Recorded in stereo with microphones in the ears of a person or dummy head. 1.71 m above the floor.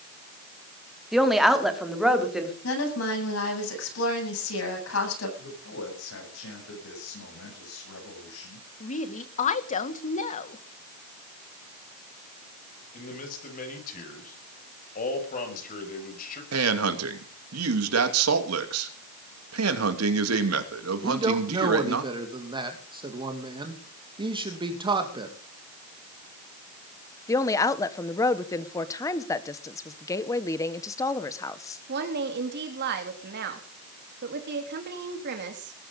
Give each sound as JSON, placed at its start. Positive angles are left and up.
{"t": 1.1, "sound": "a woman speaking", "side_deg": 0, "distance_m": 2.5}
{"t": 2.6, "sound": "a woman speaking", "side_deg": 80, "distance_m": 9.5}
{"t": 5.4, "sound": "a man speaking", "side_deg": 85, "distance_m": 9.0}
{"t": 8.8, "sound": "a woman speaking", "side_deg": 40, "distance_m": 1.6}
{"t": 12.9, "sound": "a man speaking", "side_deg": 50, "distance_m": 7.5}
{"t": 16.5, "sound": "a man speaking", "side_deg": -85, "distance_m": 3.0}
{"t": 21.0, "sound": "a man speaking", "side_deg": -25, "distance_m": 2.5}
{"t": 27.3, "sound": "a woman speaking", "side_deg": 20, "distance_m": 1.4}
{"t": 31.9, "sound": "a woman speaking", "side_deg": -55, "distance_m": 3.0}